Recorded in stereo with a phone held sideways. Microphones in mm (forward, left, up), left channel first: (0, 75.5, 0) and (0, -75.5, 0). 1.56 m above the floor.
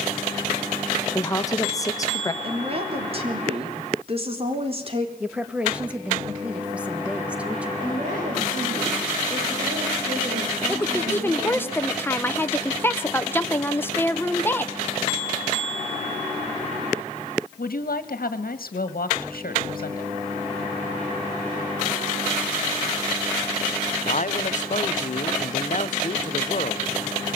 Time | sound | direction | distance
1.1 | a woman speaking | 25° left (ahead or behind) | 1.7 m
2.4 | a woman speaking | 40° right (ahead or behind) | 4 m
5.2 | a woman speaking | 10° right (ahead or behind) | 2 m
7.8 | a woman speaking | 55° right (ahead or behind) | 8.5 m
10.7 | a woman speaking | 15° left (ahead or behind) | 1.4 m
17.6 | a woman speaking | 80° left | 1.9 m
24.1 | a man speaking | 55° left (ahead or behind) | 0.8 m